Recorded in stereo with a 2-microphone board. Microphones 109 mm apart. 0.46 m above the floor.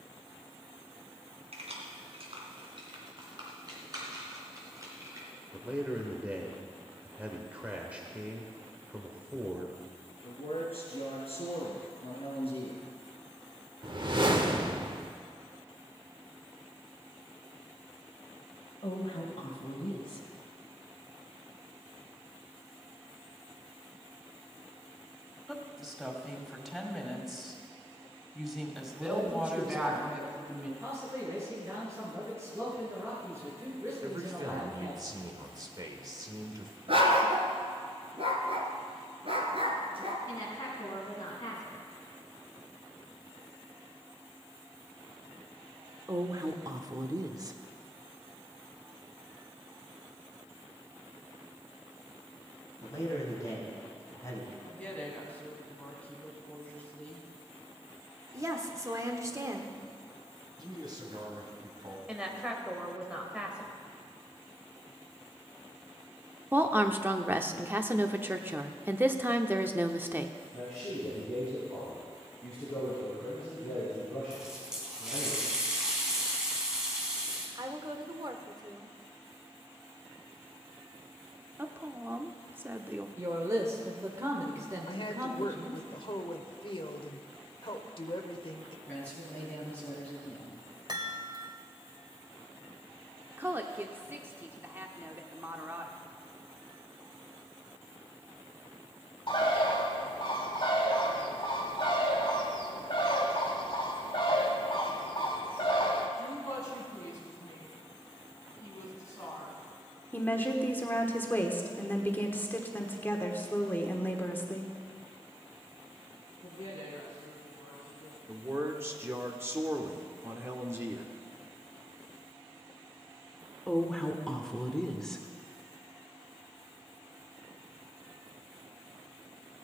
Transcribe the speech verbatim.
But later in the day, a heavy crash came from a ford. The works John Sword, not known Oh, how awful it is. Cook the stuffing for ten minutes using as little water as possible. Possibly racing down some rugged slope in the Rockies with two grizzlies in a wild cat. Seen on space seemed to. And that tractor would not happen. Oh, how awful it is. Later in the day, heavy. Yeah, they got certain barkeeper gorgeously. Yes, so I understand. Give me a cigar, Paul. And that trap door was not fastened. Paul Armstrong rests in Casanova Churchyard, and this time there is no mistake. Now she, at the age of Paul, used to go into a crimson village in Russia. I will go to the wharf with you. A poem, said the Your list of the comics that I had to work with the whole field and help do everything. Ransford lay down his letters again. Culloch gives sixty to the half note at the Moderado. Do what you please with me. He was sorry. He measured these around his waist and then began to stitch them together slowly and laboriously. The words jarred sorely on Helen's ear. Oh, how awful it is.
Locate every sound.
1.5 s keys jangling: 65° right (ahead or behind), 3 m; by 5.3 s 25° right (ahead or behind), 4.5 m
5.5 s a man speaking: 15° right (ahead or behind), 1.3 m
10.2 s a man speaking: 60° left (ahead or behind), 5.5 m
13.8 s a whoosh: 45° right (ahead or behind), 0.9 m
18.8 s a woman speaking: 50° left (ahead or behind), 2.5 m
25.5 s a woman speaking: centre (ahead or behind), 2 m
29.0 s a woman speaking: 5° right (ahead or behind), 2.5 m
30.8 s a man speaking: 25° right (ahead or behind), 6 m
34.0 s a man speaking: 35° right (ahead or behind), 1.7 m
36.9 s a dog barking: 55° right (ahead or behind), 1.9 m
40.3 s a woman speaking: 35° left (ahead or behind), 5 m
46.1 s a woman speaking: 35° right (ahead or behind), 1.0 m
52.8 s a man speaking: 30° left (ahead or behind), 4 m
54.6 s a woman speaking: 15° left (ahead or behind), 3 m
58.3 s a woman speaking: 30° right (ahead or behind), 1.3 m
60.6 s a man speaking: 40° right (ahead or behind), 3 m
62.1 s a woman speaking: 10° right (ahead or behind), 2 m
66.5 s a woman speaking: 20° right (ahead or behind), 0.7 m
70.5 s a man speaking: 10° left (ahead or behind), 5 m
74.3 s a running tap: 5° right (ahead or behind), 3 m
77.5 s a woman speaking: 40° right (ahead or behind), 1.0 m
81.6 s a woman speaking: 20° right (ahead or behind), 0.7 m
83.2 s a woman speaking: 25° right (ahead or behind), 1.3 m
84.9 s a woman speaking: 50° left (ahead or behind), 1.1 m
88.9 s a man speaking: 15° left (ahead or behind), 4.5 m
90.9 s a chime: 40° right (ahead or behind), 1.5 m
93.4 s a woman speaking: 20° right (ahead or behind), 0.8 m
99.3 s a bird: 50° left (ahead or behind), 1.3 m
106.2 s a woman speaking: 30° left (ahead or behind), 4 m
110.1 s a woman speaking: 20° left (ahead or behind), 1.3 m
116.4 s a woman speaking: 25° left (ahead or behind), 4.5 m
118.3 s a man speaking: 25° right (ahead or behind), 1.1 m
123.7 s a woman speaking: 5° left (ahead or behind), 1.0 m